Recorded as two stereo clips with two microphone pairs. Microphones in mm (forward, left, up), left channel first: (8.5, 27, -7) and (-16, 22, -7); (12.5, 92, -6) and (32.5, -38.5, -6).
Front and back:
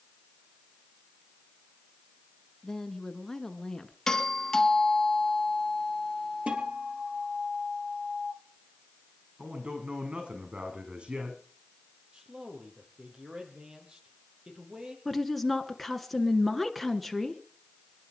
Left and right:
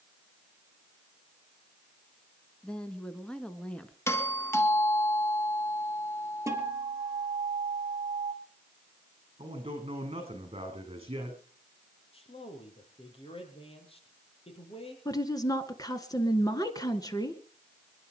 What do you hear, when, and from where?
2.6 s a woman speaking: 30° left, 1.4 m
4.1 s a doorbell: 55° left, 1.7 m
6.5 s a guitar: 145° right, 3.5 m
9.4 s a man speaking: 125° right, 6.5 m
12.1 s a man speaking: 140° left, 4.5 m
15.1 s a woman speaking: 95° left, 1.6 m